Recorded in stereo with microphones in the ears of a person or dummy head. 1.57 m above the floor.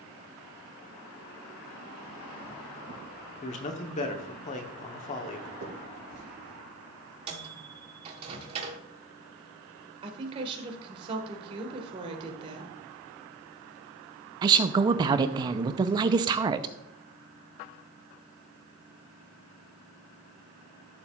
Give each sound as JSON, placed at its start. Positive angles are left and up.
{"t": 3.4, "sound": "a man speaking", "side_deg": 40, "distance_m": 1.0}
{"t": 5.6, "sound": "a finger snap", "side_deg": -75, "distance_m": 3.5}
{"t": 7.3, "sound": "a microwave", "side_deg": -35, "distance_m": 1.2}
{"t": 10.0, "sound": "a woman speaking", "side_deg": -35, "distance_m": 1.6}
{"t": 14.4, "sound": "a woman speaking", "side_deg": -25, "distance_m": 0.6}